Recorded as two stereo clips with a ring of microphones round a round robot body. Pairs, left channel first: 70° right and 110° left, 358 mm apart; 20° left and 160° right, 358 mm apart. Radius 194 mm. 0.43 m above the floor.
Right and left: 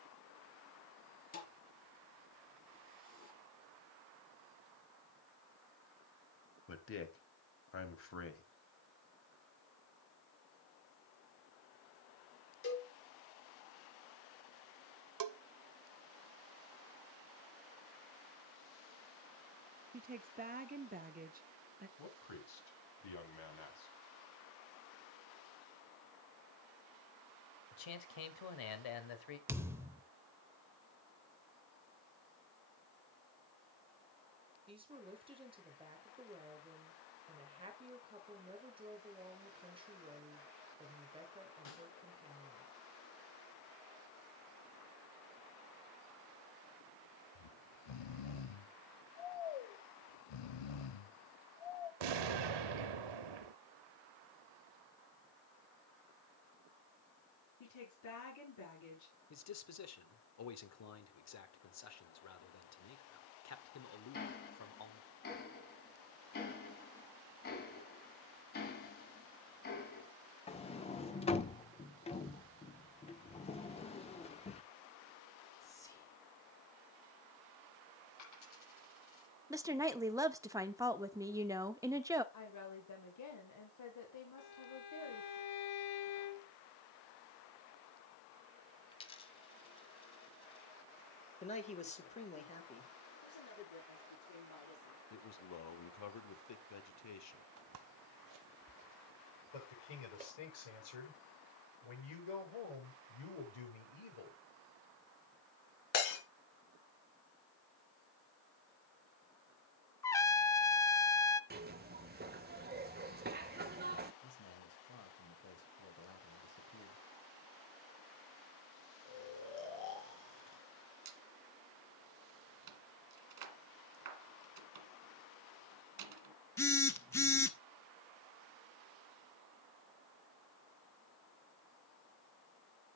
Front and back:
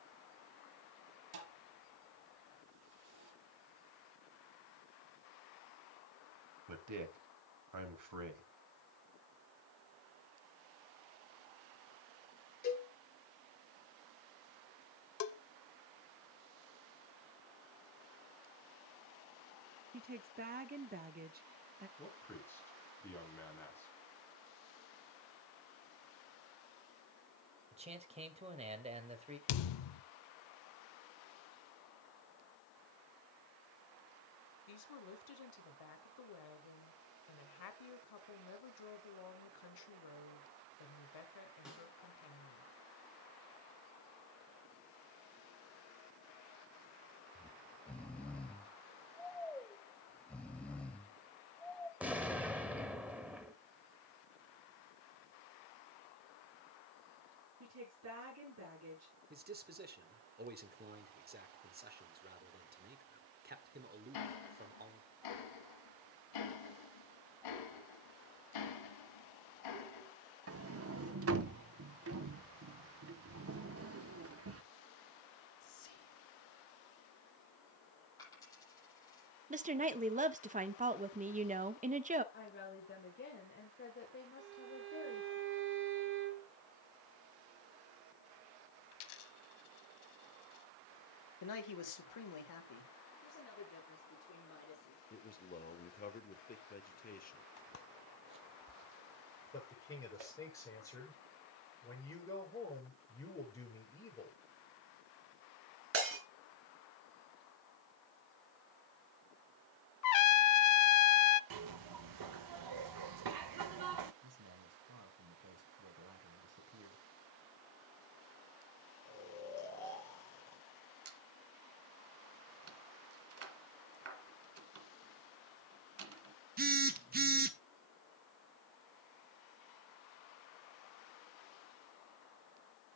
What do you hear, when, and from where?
1.3 s a thud: 135° right, 4 m
6.7 s a man speaking: 120° right, 2.5 m
12.6 s a cowbell: 45° right, 6.5 m
15.2 s a bell: 75° left, 0.5 m
19.9 s a woman speaking: 160° left, 0.8 m
22.0 s a man speaking: 60° right, 4 m
27.7 s a man speaking: 85° right, 2.0 m
29.5 s a thud: 30° left, 0.7 m
34.7 s a woman speaking: 40° left, 2 m
41.6 s a snare drum: 70° right, 4.5 m
47.4 s snoring: 65° right, 0.9 m
52.0 s an explosion: 115° left, 1.1 m
57.6 s a woman speaking: 110° right, 7 m
59.3 s a man speaking: 100° right, 1.8 m
64.1 s ticking: 5° right, 2.5 m
70.5 s a sliding door: 135° right, 1.1 m
75.6 s whispering: 15° left, 5 m
78.2 s a dropped coin: 60° right, 8 m
79.5 s a woman speaking: straight behind, 1.0 m
82.3 s a woman speaking: 35° right, 2.5 m
84.4 s a violin: 100° right, 1.4 m
88.9 s a dropped coin: 10° left, 1.7 m
91.4 s a man speaking: straight ahead, 2.5 m
93.2 s a woman speaking: 35° right, 6.5 m
95.1 s a man speaking: 40° right, 1.6 m
97.6 s footsteps: 60° left, 0.7 m; by 100.3 s 175° right, 3 m
99.5 s a man speaking: 60° right, 8 m
105.9 s breaking glass: 100° right, 3.5 m
110.0 s a trumpet: 10° left, 0.5 m
111.5 s a zipper: 175° left, 1.0 m
114.2 s a man speaking: 115° right, 2.5 m
119.0 s snoring: 60° right, 4.5 m
121.0 s a squeak: 150° left, 1.7 m
126.6 s a phone buzzing: 140° right, 1.2 m